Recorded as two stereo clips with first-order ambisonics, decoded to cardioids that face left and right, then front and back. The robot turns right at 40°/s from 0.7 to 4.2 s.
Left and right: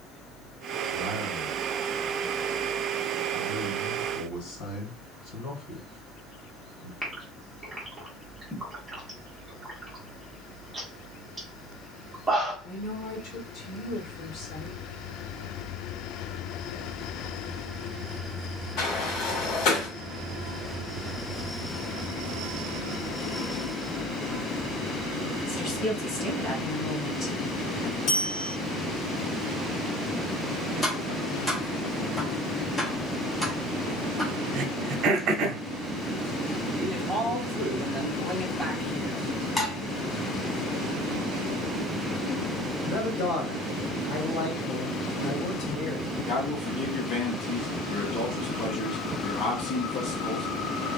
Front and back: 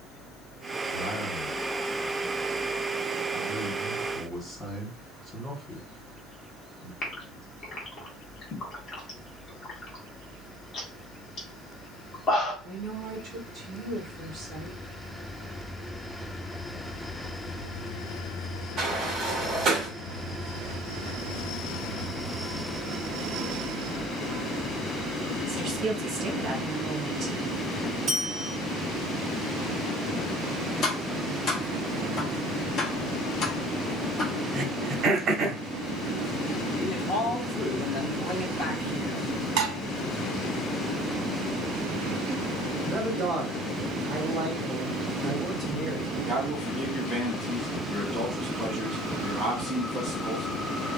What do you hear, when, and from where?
0.9 s a man speaking: 50° right, 2.5 m; by 6.9 s 85° left, 2.5 m
7.0 s a gasp: 10° right, 1.1 m
12.6 s a woman speaking: 120° left, 1.7 m
18.8 s a sliding door: 115° left, 1.8 m
25.4 s a woman speaking: 130° left, 1.9 m
28.1 s a bell: 110° left, 2 m
30.8 s tapping: 25° left, 1.1 m
34.5 s throat clearing: 130° right, 0.9 m
36.7 s a man speaking: 10° left, 1.4 m
39.6 s dishes clattering: 170° left, 1.0 m
42.8 s a man speaking: 115° left, 2 m
46.3 s a man speaking: 80° left, 2 m